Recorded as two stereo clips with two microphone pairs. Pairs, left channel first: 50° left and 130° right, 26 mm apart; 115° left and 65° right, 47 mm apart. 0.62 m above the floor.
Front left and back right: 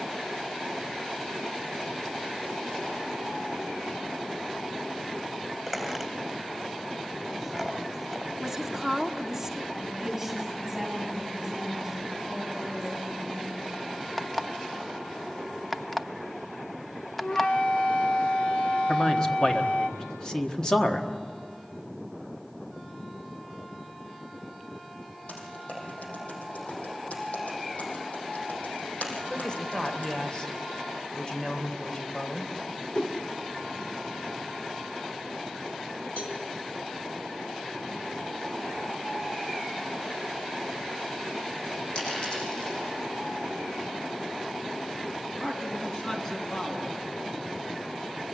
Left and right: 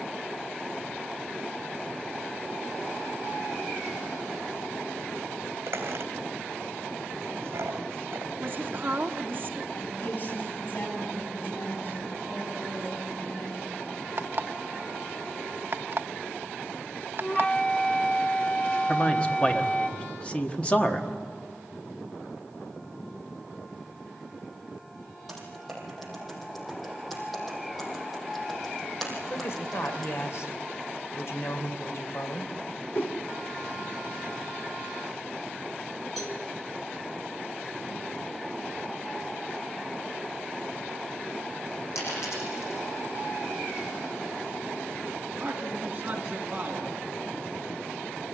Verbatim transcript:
Was his car at the street? Her mind is quite unhinged. Deceived from sorrow. Who is that? He asked. Would you know him for your father? Hearken, O sons of Valor.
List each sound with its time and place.
5.7 s a squeak: 40° right, 3 m
8.4 s a woman speaking: 50° right, 1.4 m
9.7 s a woman speaking: 145° left, 10 m
14.2 s an alarm clock: 35° right, 0.5 m
17.2 s a flute: 50° left, 1.0 m
18.9 s a man speaking: 75° left, 1.4 m
25.3 s typing on a keyboard: 20° left, 4.5 m
29.3 s a woman speaking: 105° left, 2.5 m
32.9 s a whoosh: 95° left, 1.9 m
36.2 s a cowbell: 25° left, 5.5 m
42.0 s a dropped coin: 105° left, 10 m
45.4 s a man speaking: 5° right, 5 m